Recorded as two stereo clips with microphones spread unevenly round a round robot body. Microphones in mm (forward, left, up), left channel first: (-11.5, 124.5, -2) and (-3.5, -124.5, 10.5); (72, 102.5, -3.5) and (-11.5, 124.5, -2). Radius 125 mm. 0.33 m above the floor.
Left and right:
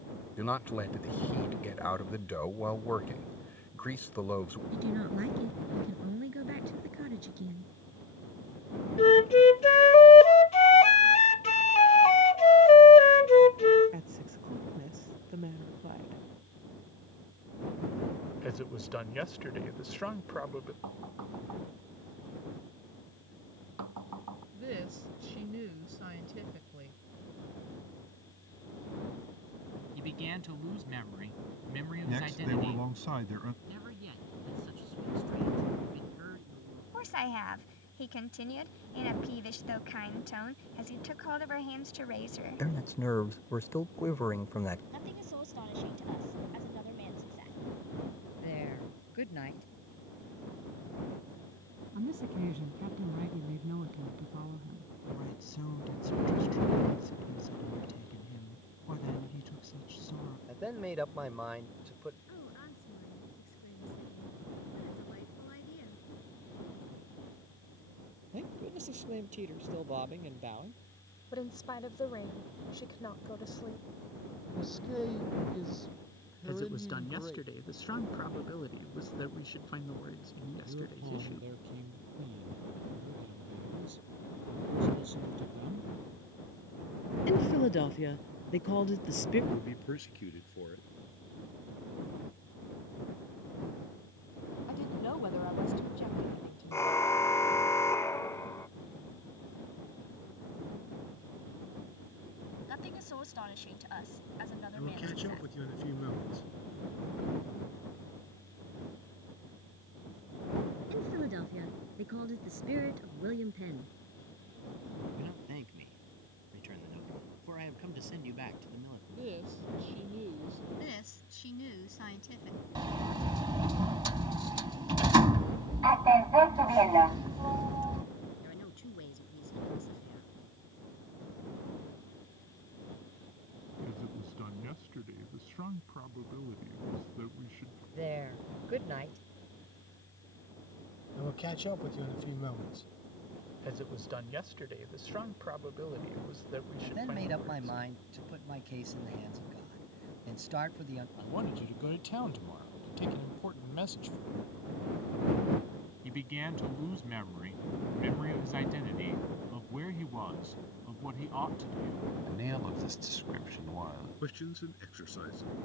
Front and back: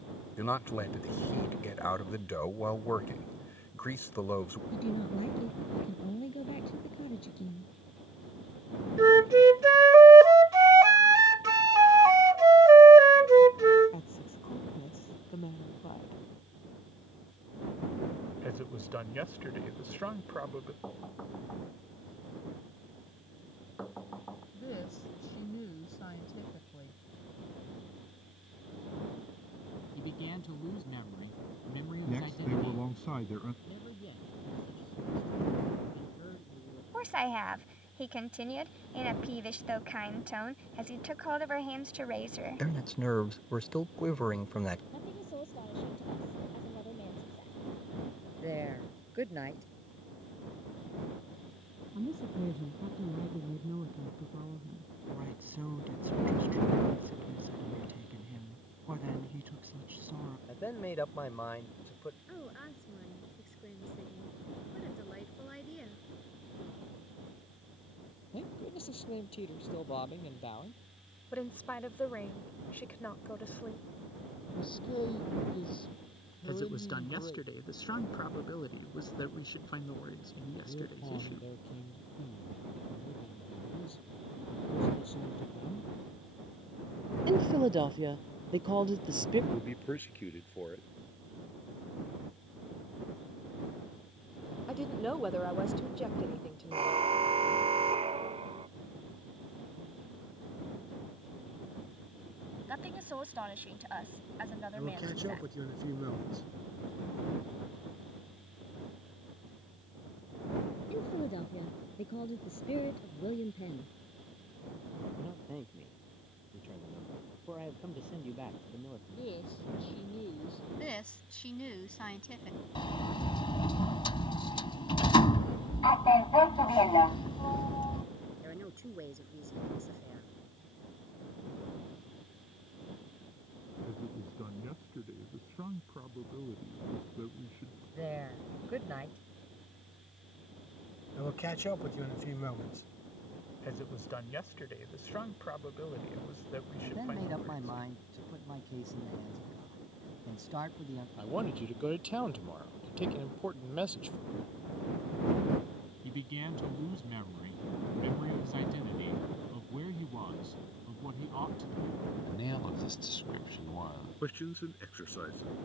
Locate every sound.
0.4 s a man speaking: 20° left
4.7 s a woman speaking: 45° right
9.0 s a flute: 140° left
13.9 s a woman speaking: 25° right
18.4 s a man speaking: straight behind
20.8 s knocking: 100° right
24.5 s a woman speaking: 55° right
29.9 s a man speaking: 55° right
32.1 s a man speaking: 100° right
33.6 s a man speaking: 60° right
36.9 s a woman speaking: 90° left
42.6 s a man speaking: 45° left
44.9 s a woman speaking: 70° right
48.4 s a woman speaking: 110° left
51.9 s a woman speaking: 135° right
55.1 s a woman speaking: 95° left
60.5 s a man speaking: straight ahead
62.3 s a woman speaking: 70° left
68.3 s a man speaking: 25° right
71.3 s a woman speaking: 35° left
74.5 s a man speaking: 5° left
76.4 s a man speaking: 15° left
80.5 s a man speaking: 40° right
87.3 s a woman speaking: 140° left
89.5 s a man speaking: 55° left
94.7 s a woman speaking: 80° left
96.7 s a car horn: 170° left
102.7 s a woman speaking: 95° left
104.8 s a man speaking: 125° left
110.9 s a woman speaking: 45° right
115.2 s a man speaking: 110° right
119.1 s a woman speaking: 25° right
120.7 s a woman speaking: 60° left
122.8 s a sliding door: 15° right
128.4 s a woman speaking: 110° left
133.8 s a man speaking: 125° right
137.9 s a woman speaking: 135° right
141.2 s a man speaking: 30° left
143.6 s a man speaking: 25° right
146.8 s a man speaking: 140° right
151.2 s a man speaking: 90° left
156.0 s a man speaking: 170° right
162.3 s a man speaking: 10° right
164.2 s a man speaking: 50° left